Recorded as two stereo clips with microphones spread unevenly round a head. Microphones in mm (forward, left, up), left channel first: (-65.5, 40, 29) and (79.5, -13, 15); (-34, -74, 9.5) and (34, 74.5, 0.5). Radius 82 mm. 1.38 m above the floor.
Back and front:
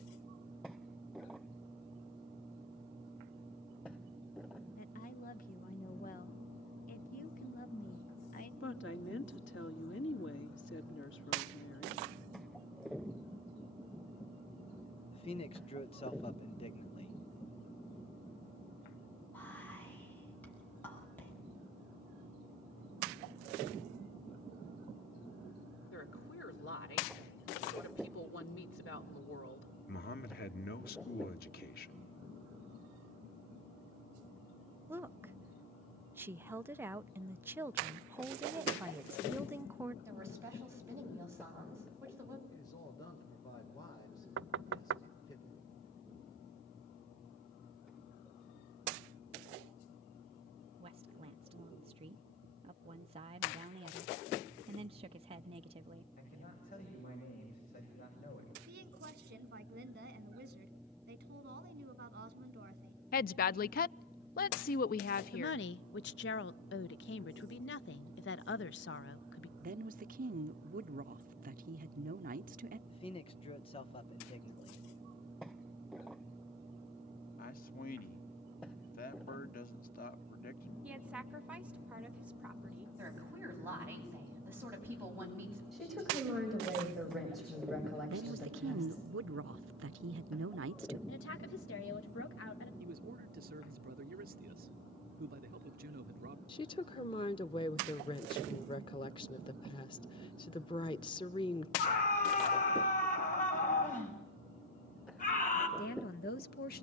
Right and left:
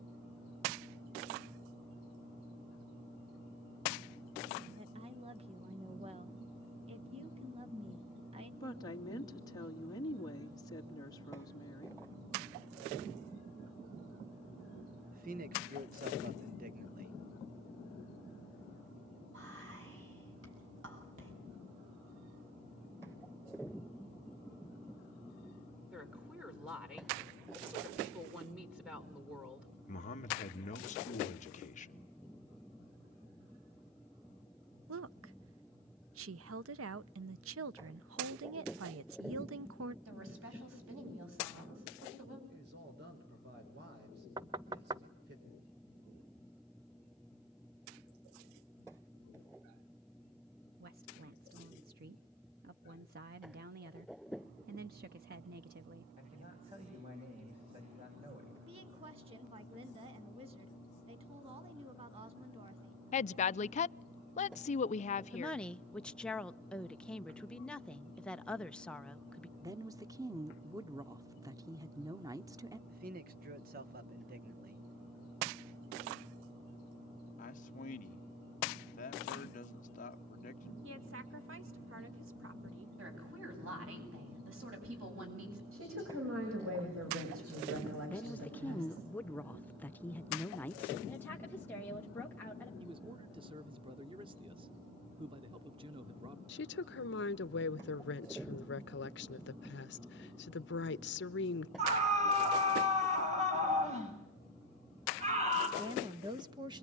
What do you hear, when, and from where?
4.8 s a woman speaking: 125° left, 1.2 m
8.6 s a woman speaking: 175° left, 3 m
15.1 s a man speaking: 105° left, 1.2 m
19.3 s whispering: 80° left, 9.5 m
25.9 s a woman speaking: 150° left, 4 m
29.9 s a man speaking: 165° right, 1.5 m
34.9 s a woman speaking: 60° left, 0.6 m
40.0 s a woman speaking: 55° left, 9 m
42.5 s a man speaking: 95° left, 4 m
44.4 s knocking: 5° right, 0.5 m
50.8 s a woman speaking: 35° left, 0.7 m
56.2 s a man speaking: 120° left, 8 m
58.7 s a woman speaking: 5° left, 2 m
63.1 s a woman speaking: 165° right, 0.5 m
65.3 s a woman speaking: 160° left, 0.6 m
69.6 s a woman speaking: straight ahead, 0.8 m
72.9 s a man speaking: 105° left, 1.1 m
77.4 s a man speaking: 160° right, 1.1 m
80.8 s a woman speaking: 60° left, 2 m
83.0 s a woman speaking: 55° left, 9 m
85.7 s a woman speaking: 70° left, 8 m
88.1 s a woman speaking: 35° right, 0.6 m
91.1 s a woman speaking: 165° left, 1.4 m
92.8 s a man speaking: 5° left, 0.8 m
96.5 s a woman speaking: 135° right, 1.0 m
101.8 s a scream: 120° left, 7.5 m
105.8 s a woman speaking: 130° left, 1.6 m